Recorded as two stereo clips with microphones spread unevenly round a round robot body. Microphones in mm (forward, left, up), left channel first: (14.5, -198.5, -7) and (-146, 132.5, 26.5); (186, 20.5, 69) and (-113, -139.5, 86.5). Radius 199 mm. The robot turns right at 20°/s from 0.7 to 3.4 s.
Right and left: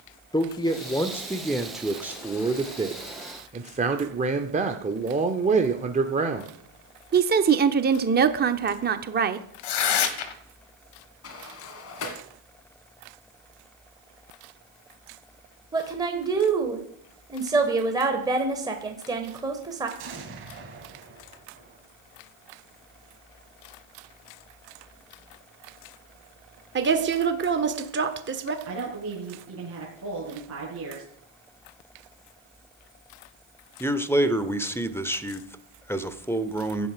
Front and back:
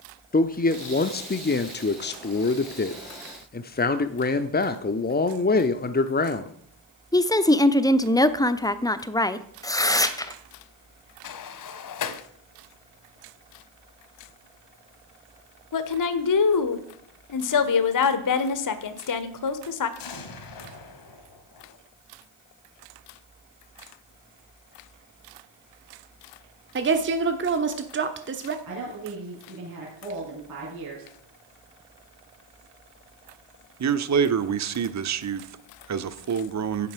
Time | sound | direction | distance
0.3 | a man speaking | 5° right | 0.8 m
7.1 | a woman speaking | 80° left | 0.8 m
9.6 | tearing paper | 50° right | 1.5 m
11.2 | a sliding door | 5° right | 1.2 m
15.7 | a woman speaking | 35° left | 1.4 m
20.0 | an explosion | 55° left | 2.5 m
26.8 | a woman speaking | 165° left | 1.4 m
28.6 | a woman speaking | 165° left | 5 m
33.8 | a man speaking | 140° right | 1.2 m